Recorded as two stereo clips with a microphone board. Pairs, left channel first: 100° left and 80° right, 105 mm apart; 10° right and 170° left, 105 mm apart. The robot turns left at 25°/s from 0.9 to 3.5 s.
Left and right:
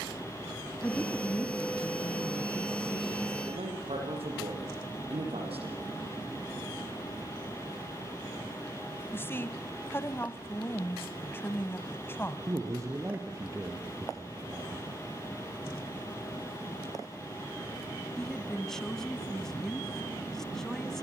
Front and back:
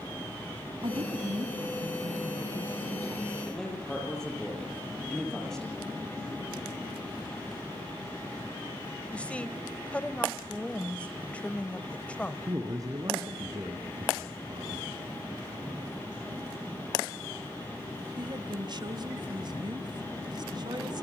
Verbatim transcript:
Artwork for boy in advised. You see, cutting off the limbs, trimming up the trunk. You would lose your life if you did. He had been chosen for his youth, his joyous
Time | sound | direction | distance
0.8 | a woman speaking | 175° left | 3 m
3.5 | a man speaking | 95° right | 8 m
9.1 | a woman speaking | 55° left | 1.5 m
12.5 | a man speaking | 135° right | 3.5 m
18.2 | a woman speaking | 175° right | 1.6 m